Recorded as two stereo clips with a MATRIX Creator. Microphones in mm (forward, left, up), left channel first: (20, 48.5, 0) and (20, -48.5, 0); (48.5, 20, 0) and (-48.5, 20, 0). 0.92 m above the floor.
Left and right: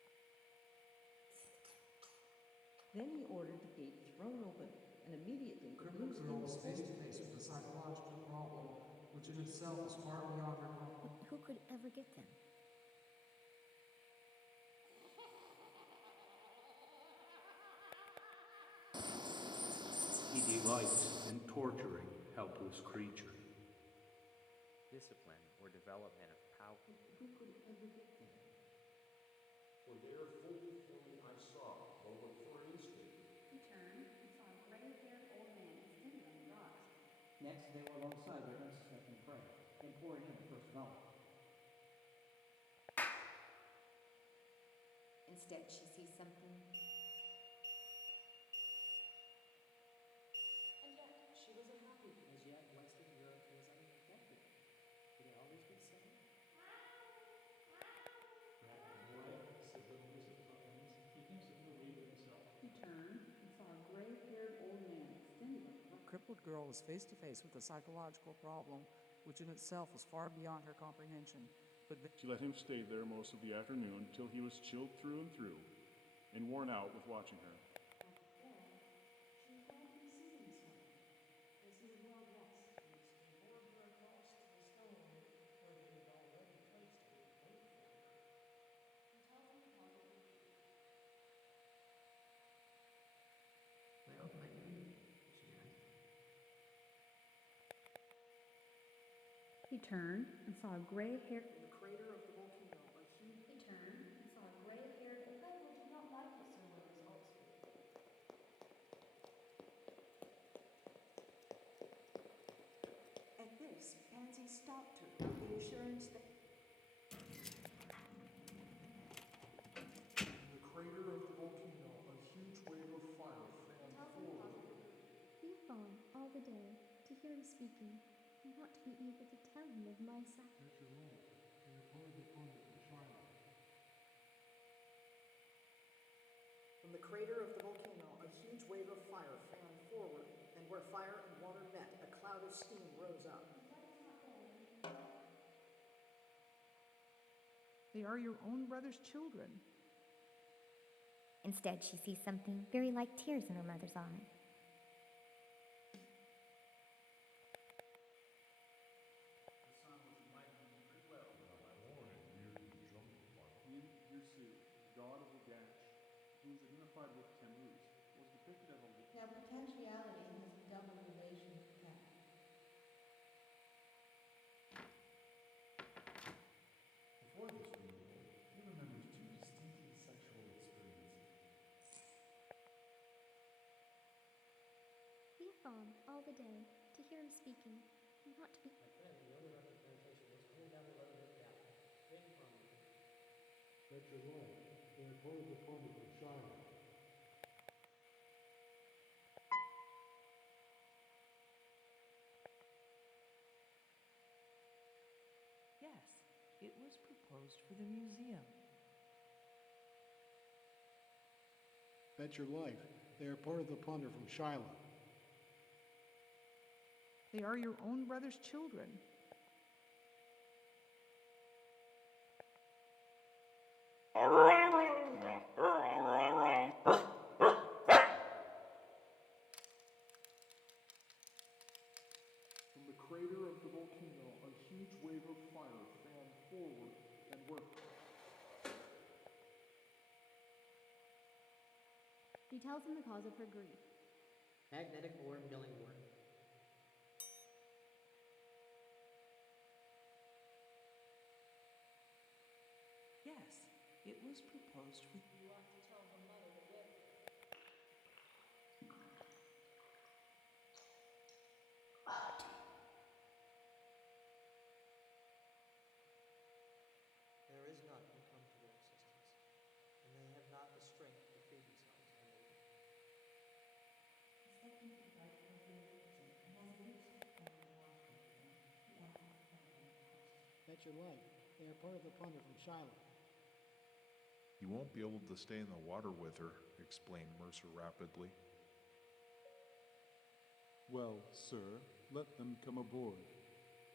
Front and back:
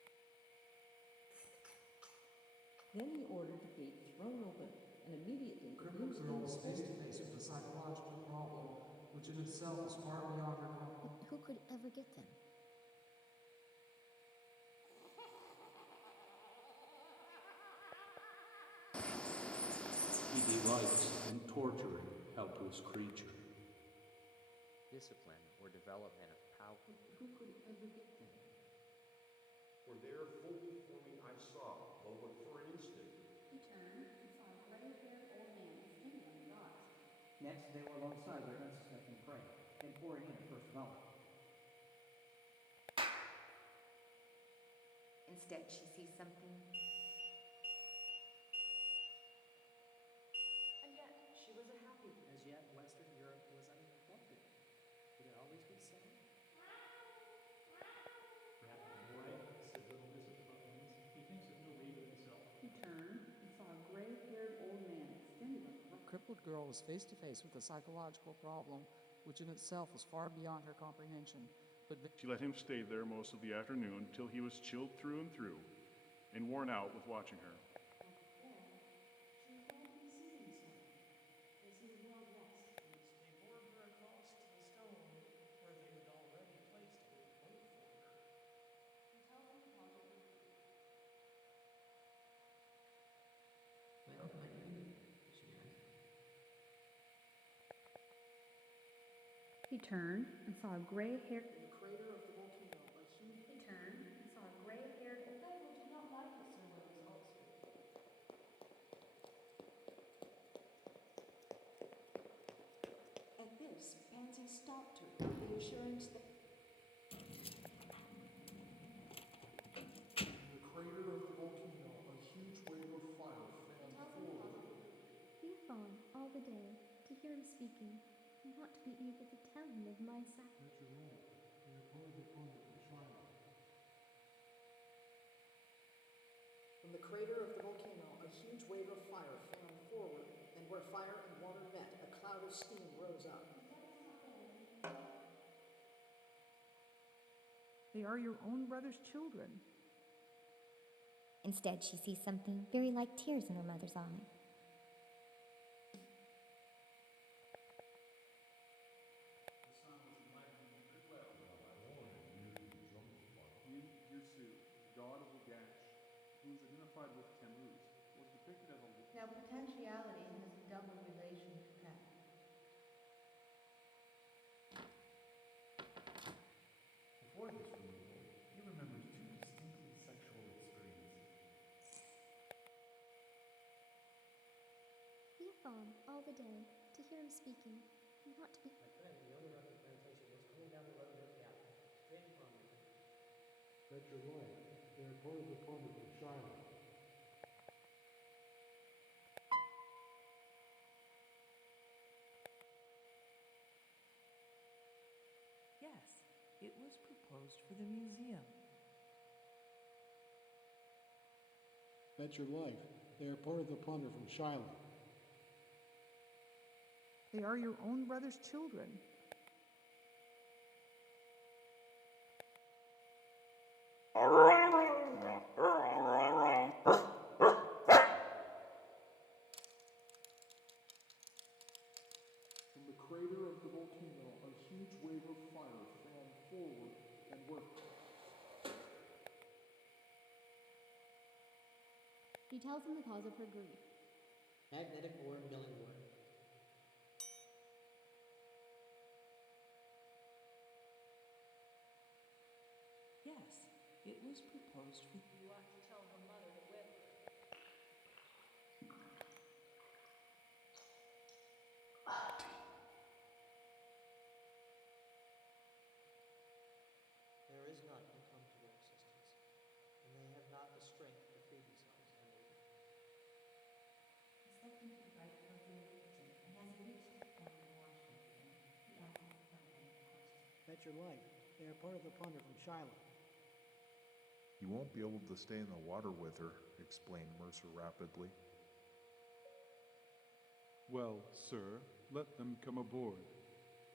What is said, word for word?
Then he ordered the gate thrown open, and immediately Crippling Girl was face to face with a psychological problem, which in itself is far beyond her control. Who could ever get them? He delights in torturing helpless creatures. Discipline or development of power. Who could ever get them? For their full fulfilling I saw, or but for an instant. He turned and saw a gray-haired old man extended on the rocks. Next, they were alongside their unsuspecting prey, then pouring in the first volley. Instead, she sees something. And yet, she was unhappy. As yet, Western Europe was uninfected. Could it always be so? He turned and saw a gray-haired old man extended on the rocks. Crippled Girl was face to face with a psychological problem, which in itself was far beyond her comprehension. But she let him stay there most of the afternoon till he was chilled through and through, and worn out with watching her. He turned and saw a gray-haired... In the crater of the volcano, I soon... He turned and saw a gray-haired... Edward did not like the Sir William's Oxford. At this, Pansy stopped her with the assurance that... In the crater of the volcano, a huge wave of fire fanned forward. We have fallen all the day to hear him speaking, and not to be able to tell him of my sacrifice. From the crater of the volcano, a huge wave of fire fanned forward, and where fire and water met, a cloud of steam rose up. They are your own brother's children. Instead, she sees something very like tears in her mother's eyes. With Tammuz, was depicted as a... Now, potentiality has a double relation to Ket. Before this removal, he remembers two distinctly sexual experiences. We have fallen all the day to hear him speaking, and not to be... My friend, the owner of the plantation, was coming down the road with Gap, straight from me. That's your wife. They are part of the pond of Shiloh. Yes, it was proposed for the museum. Bet your life. They are part of the plunder from Shiloh. They are your own brother's children. From the crater of the volcano, a huge wave of fire fanned forward and worked. She tells him the cause of her grief. Magnetic ore and milling work. Yes, it was proposed for... You ought to tell her mother to whip. There is none who come to their assistance, and they have not the strength to free themselves unaided. Stepping to the right of the religion, and has reached the point of Washington, he asks the following question. Bet your life. They are part of the plunder from Shiloh. You won't be able to stay in the water with her, explained Mercer rapidly. Well, sir, let them come aboard.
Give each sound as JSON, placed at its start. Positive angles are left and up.
{"t": 1.3, "sound": "a cough", "azimuth_deg": -100, "distance_m": 3.0}
{"t": 2.9, "sound": "a woman speaking", "azimuth_deg": 10, "distance_m": 1.6}
{"t": 5.8, "sound": "a woman speaking", "azimuth_deg": -135, "distance_m": 8.0}
{"t": 11.0, "sound": "a man speaking", "azimuth_deg": -25, "distance_m": 0.5}
{"t": 14.8, "sound": "laughter", "azimuth_deg": -55, "distance_m": 2.0}
{"t": 18.9, "sound": "a bird", "azimuth_deg": -75, "distance_m": 0.6}
{"t": 20.3, "sound": "a man speaking", "azimuth_deg": -165, "distance_m": 2.5}
{"t": 24.9, "sound": "a man speaking", "azimuth_deg": 30, "distance_m": 0.9}
{"t": 26.9, "sound": "a man speaking", "azimuth_deg": 105, "distance_m": 3.0}
{"t": 29.9, "sound": "a man speaking", "azimuth_deg": 80, "distance_m": 4.5}
{"t": 33.5, "sound": "a woman speaking", "azimuth_deg": -155, "distance_m": 7.5}
{"t": 37.4, "sound": "a man speaking", "azimuth_deg": -125, "distance_m": 2.0}
{"t": 43.0, "sound": "a clap", "azimuth_deg": 160, "distance_m": 1.8}
{"t": 45.3, "sound": "a woman speaking", "azimuth_deg": 80, "distance_m": 2.0}
{"t": 46.7, "sound": "an alarm", "azimuth_deg": 115, "distance_m": 2.5}
{"t": 50.8, "sound": "a woman speaking", "azimuth_deg": -105, "distance_m": 3.5}
{"t": 52.3, "sound": "a man speaking", "azimuth_deg": 90, "distance_m": 2.5}
{"t": 56.5, "sound": "a cat meowing", "azimuth_deg": -30, "distance_m": 8.5}
{"t": 58.6, "sound": "a man speaking", "azimuth_deg": -60, "distance_m": 8.0}
{"t": 62.6, "sound": "a woman speaking", "azimuth_deg": 120, "distance_m": 2.0}
{"t": 66.1, "sound": "a woman speaking", "azimuth_deg": -145, "distance_m": 0.5}
{"t": 72.2, "sound": "a man speaking", "azimuth_deg": -80, "distance_m": 0.9}
{"t": 78.0, "sound": "a woman speaking", "azimuth_deg": 145, "distance_m": 4.0}
{"t": 83.2, "sound": "a woman speaking", "azimuth_deg": 90, "distance_m": 4.5}
{"t": 89.1, "sound": "a woman speaking", "azimuth_deg": -70, "distance_m": 6.0}
{"t": 94.1, "sound": "a man speaking", "azimuth_deg": -145, "distance_m": 9.0}
{"t": 99.7, "sound": "a woman speaking", "azimuth_deg": 125, "distance_m": 0.8}
{"t": 101.5, "sound": "a woman speaking", "azimuth_deg": 155, "distance_m": 3.0}
{"t": 103.5, "sound": "a woman speaking", "azimuth_deg": 65, "distance_m": 4.0}
{"t": 105.4, "sound": "a woman speaking", "azimuth_deg": 40, "distance_m": 6.5}
{"t": 107.6, "sound": "running footsteps", "azimuth_deg": 0, "distance_m": 3.0}
{"t": 113.4, "sound": "a woman speaking", "azimuth_deg": -30, "distance_m": 2.5}
{"t": 115.2, "sound": "a thud", "azimuth_deg": 135, "distance_m": 3.0}
{"t": 117.1, "sound": "keys jangling", "azimuth_deg": 5, "distance_m": 0.6}
{"t": 120.4, "sound": "a woman speaking", "azimuth_deg": -150, "distance_m": 5.5}
{"t": 123.8, "sound": "a woman speaking", "azimuth_deg": 150, "distance_m": 3.5}
{"t": 125.4, "sound": "a woman speaking", "azimuth_deg": -120, "distance_m": 0.9}
{"t": 130.6, "sound": "a man speaking", "azimuth_deg": -165, "distance_m": 8.0}
{"t": 136.8, "sound": "a woman speaking", "azimuth_deg": -25, "distance_m": 2.5}
{"t": 143.5, "sound": "a woman speaking", "azimuth_deg": 0, "distance_m": 6.5}
{"t": 144.8, "sound": "a snare drum", "azimuth_deg": 115, "distance_m": 2.0}
{"t": 147.9, "sound": "a woman speaking", "azimuth_deg": -165, "distance_m": 0.5}
{"t": 151.4, "sound": "a woman speaking", "azimuth_deg": -165, "distance_m": 0.6}
{"t": 155.9, "sound": "a snare drum", "azimuth_deg": 10, "distance_m": 0.8}
{"t": 159.7, "sound": "a man speaking", "azimuth_deg": 20, "distance_m": 6.0}
{"t": 161.3, "sound": "a man speaking", "azimuth_deg": 0, "distance_m": 4.0}
{"t": 163.6, "sound": "a man speaking", "azimuth_deg": -55, "distance_m": 1.3}
{"t": 169.1, "sound": "a woman speaking", "azimuth_deg": 105, "distance_m": 4.5}
{"t": 174.7, "sound": "a cupboard door", "azimuth_deg": 165, "distance_m": 0.6}
{"t": 177.2, "sound": "a man speaking", "azimuth_deg": -75, "distance_m": 4.5}
{"t": 181.8, "sound": "a crack", "azimuth_deg": -130, "distance_m": 6.0}
{"t": 185.4, "sound": "a woman speaking", "azimuth_deg": -160, "distance_m": 0.8}
{"t": 188.8, "sound": "a man speaking", "azimuth_deg": 130, "distance_m": 5.0}
{"t": 193.9, "sound": "a man speaking", "azimuth_deg": 65, "distance_m": 2.5}
{"t": 199.5, "sound": "a piano", "azimuth_deg": 150, "distance_m": 0.7}
{"t": 205.8, "sound": "a woman speaking", "azimuth_deg": -40, "distance_m": 0.8}
{"t": 212.2, "sound": "a man speaking", "azimuth_deg": 5, "distance_m": 1.1}
{"t": 217.3, "sound": "a woman speaking", "azimuth_deg": 165, "distance_m": 0.5}
{"t": 224.2, "sound": "a dog barking", "azimuth_deg": -15, "distance_m": 0.6}
{"t": 229.5, "sound": "crushing", "azimuth_deg": -165, "distance_m": 1.2}
{"t": 232.8, "sound": "a woman speaking", "azimuth_deg": 15, "distance_m": 1.7}
{"t": 237.8, "sound": "a sliding door", "azimuth_deg": 170, "distance_m": 2.0}
{"t": 242.5, "sound": "a woman speaking", "azimuth_deg": 155, "distance_m": 0.7}
{"t": 244.7, "sound": "a man speaking", "azimuth_deg": 15, "distance_m": 2.5}
{"t": 247.2, "sound": "a chime", "azimuth_deg": -70, "distance_m": 0.9}
{"t": 253.2, "sound": "a woman speaking", "azimuth_deg": 5, "distance_m": 1.6}
{"t": 255.3, "sound": "a woman speaking", "azimuth_deg": -105, "distance_m": 4.0}
{"t": 257.5, "sound": "a gasp", "azimuth_deg": 45, "distance_m": 5.0}
{"t": 262.4, "sound": "whispering", "azimuth_deg": 95, "distance_m": 2.5}
{"t": 267.5, "sound": "a man speaking", "azimuth_deg": -140, "distance_m": 2.0}
{"t": 274.4, "sound": "a woman speaking", "azimuth_deg": -70, "distance_m": 5.5}
{"t": 280.7, "sound": "a man speaking", "azimuth_deg": 60, "distance_m": 1.1}
{"t": 284.6, "sound": "a man speaking", "azimuth_deg": 175, "distance_m": 0.8}
{"t": 289.4, "sound": "a cowbell", "azimuth_deg": 45, "distance_m": 4.5}
{"t": 290.9, "sound": "a man speaking", "azimuth_deg": 105, "distance_m": 0.7}